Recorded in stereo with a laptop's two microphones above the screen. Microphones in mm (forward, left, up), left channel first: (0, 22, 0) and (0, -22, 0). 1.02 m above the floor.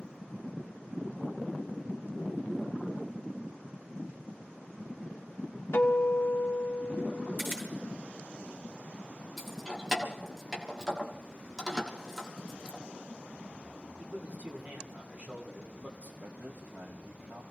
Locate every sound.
5.7 s a guitar: 75° left (ahead or behind), 1.8 m
7.4 s a camera shutter: 50° left (ahead or behind), 5.5 m
9.4 s keys jangling: 5° left (ahead or behind), 1.6 m
14.0 s a man speaking: 30° right (ahead or behind), 2.5 m
16.2 s a man speaking: 55° right (ahead or behind), 1.7 m